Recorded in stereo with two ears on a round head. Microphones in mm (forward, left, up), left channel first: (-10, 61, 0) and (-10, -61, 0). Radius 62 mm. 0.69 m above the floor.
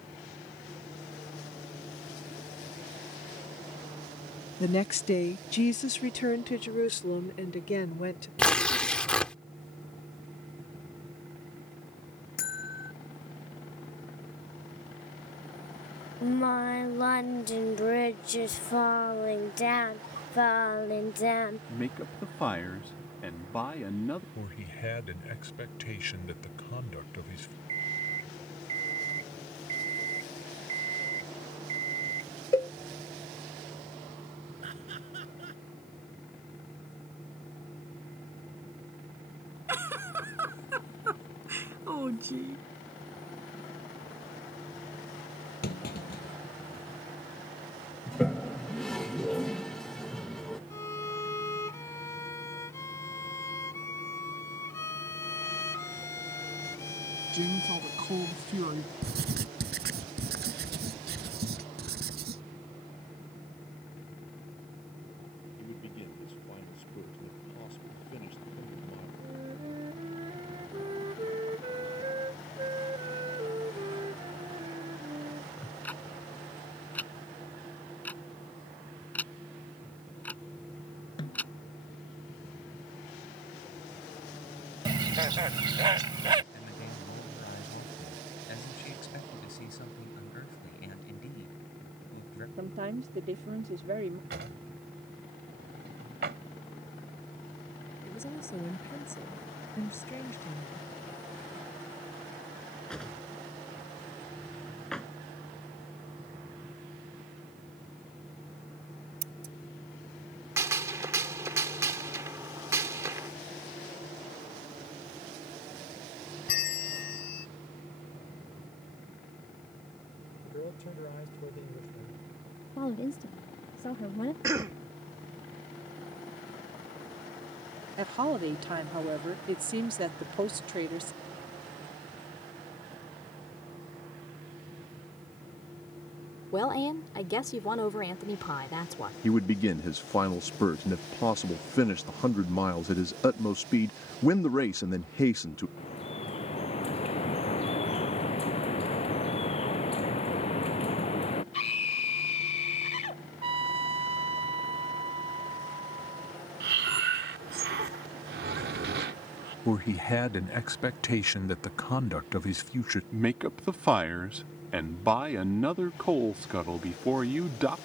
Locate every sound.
4.6 s a woman speaking: 40° left (ahead or behind); by 8.3 s 60° left (ahead or behind)
8.4 s tearing paper: 10° left (ahead or behind)
12.4 s a buzzer: 85° left
16.2 s singing: 65° left (ahead or behind)
21.7 s a man speaking: 15° left (ahead or behind)
24.4 s a man speaking: 70° left (ahead or behind)
27.7 s an alarm clock: 45° right (ahead or behind)
32.5 s a cowbell: 25° left (ahead or behind)
34.6 s laughter: 60° right (ahead or behind)
39.7 s a giggle: 20° right (ahead or behind)
45.6 s a clunk: 70° left (ahead or behind)
48.1 s a toilet flushing: 5° left (ahead or behind)
50.7 s a violin: 20° left (ahead or behind)
57.3 s a woman speaking: 40° right (ahead or behind)
59.0 s writing: 85° right
65.6 s a man speaking: 45° left (ahead or behind)
69.2 s a flute: 35° right (ahead or behind)
75.6 s ticking: 10° left (ahead or behind)
81.2 s a snare drum: 35° left (ahead or behind)
84.8 s a bird: 30° right (ahead or behind)
86.5 s a man speaking: 80° left
92.6 s a woman speaking: 50° right (ahead or behind)
94.3 s a drawer: 85° right
98.0 s a woman speaking: 20° left (ahead or behind)
102.9 s a drawer: 5° left (ahead or behind)
109.2 s scissors: 70° right (ahead or behind)
110.6 s a gunshot: 20° right (ahead or behind)
116.5 s a bell: 80° left
120.4 s a man speaking: 65° left (ahead or behind)
122.8 s a woman speaking: 35° left (ahead or behind)
124.4 s a cough: 20° right (ahead or behind)
128.0 s a woman speaking: 35° right (ahead or behind)
136.5 s a woman speaking: 30° left (ahead or behind)
139.2 s a man speaking: 25° left (ahead or behind)
145.8 s dripping: 45° left (ahead or behind)
151.5 s a scream: 55° left (ahead or behind)
153.4 s a trumpet: 40° right (ahead or behind)
156.6 s breathing: 80° right
159.7 s a man speaking: 25° left (ahead or behind)
163.1 s a man speaking: 10° right (ahead or behind)